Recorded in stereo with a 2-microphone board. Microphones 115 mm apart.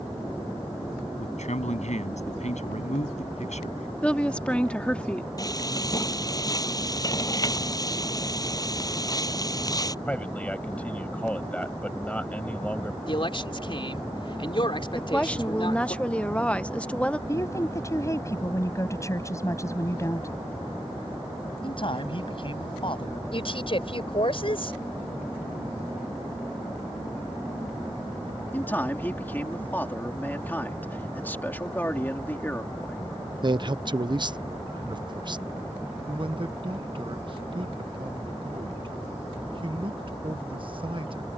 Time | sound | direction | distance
1.2 | a man speaking | 90° left | ?
4.0 | a woman speaking | 10° left (ahead or behind) | ?
5.4 | frying | 35° left (ahead or behind) | ?
10.1 | a man speaking | 10° left (ahead or behind) | ?
13.1 | a man speaking | 50° left (ahead or behind) | ?
14.9 | a woman speaking | 10° left (ahead or behind) | ?
17.3 | a woman speaking | 25° left (ahead or behind) | ?
21.6 | a man speaking | 50° left (ahead or behind) | ?
23.3 | a woman speaking | 55° left (ahead or behind) | ?
28.5 | a man speaking | 15° left (ahead or behind) | ?
33.4 | a man speaking | 40° right (ahead or behind) | ?
36.1 | a man speaking | 50° right (ahead or behind) | ?